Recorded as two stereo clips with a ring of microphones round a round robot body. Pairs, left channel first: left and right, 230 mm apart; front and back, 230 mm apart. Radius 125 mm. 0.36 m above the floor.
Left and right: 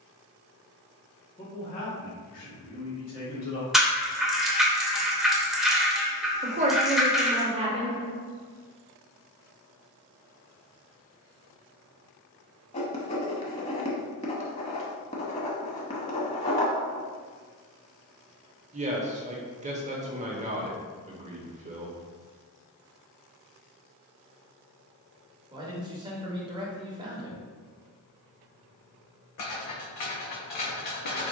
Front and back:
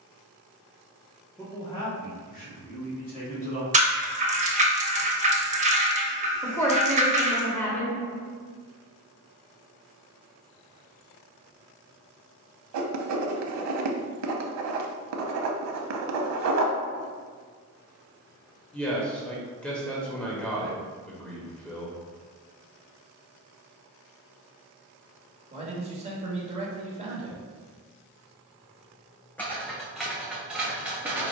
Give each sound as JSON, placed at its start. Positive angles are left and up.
{"t": 1.4, "sound": "a man speaking", "azimuth_deg": 75, "distance_m": 1.2}
{"t": 3.7, "sound": "a rattle", "azimuth_deg": -175, "distance_m": 0.8}
{"t": 6.4, "sound": "a woman speaking", "azimuth_deg": -75, "distance_m": 0.9}
{"t": 12.7, "sound": "writing", "azimuth_deg": 160, "distance_m": 0.7}
{"t": 18.7, "sound": "a man speaking", "azimuth_deg": -80, "distance_m": 0.9}
{"t": 25.5, "sound": "a man speaking", "azimuth_deg": -145, "distance_m": 0.9}
{"t": 29.4, "sound": "footsteps", "azimuth_deg": 80, "distance_m": 1.4}